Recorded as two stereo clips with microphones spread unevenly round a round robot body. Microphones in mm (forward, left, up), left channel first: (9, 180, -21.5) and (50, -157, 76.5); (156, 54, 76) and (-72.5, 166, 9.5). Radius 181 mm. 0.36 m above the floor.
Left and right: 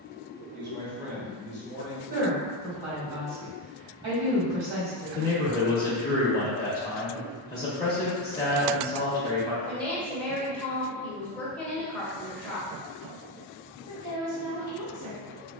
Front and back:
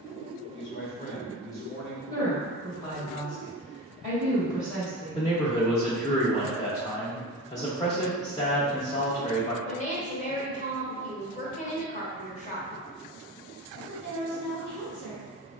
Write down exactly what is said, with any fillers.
He's my friend. This morning... Sure, replied Vronsky. I knew precisely. The neighborhood was a dreary one at that time, as oppressive, sad, and solitary. When Nancy married Tom, he was working in a carpenter shop. But there was no answer.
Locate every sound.
0.5 s a man speaking: 30° right, 0.9 m; by 2.0 s 75° left, 1.3 m
2.1 s a woman speaking: 135° right, 2.0 m
5.2 s a man speaking: 60° left, 0.9 m
9.7 s a woman speaking: 40° left, 1.3 m
13.9 s a woman speaking: 140° left, 1.5 m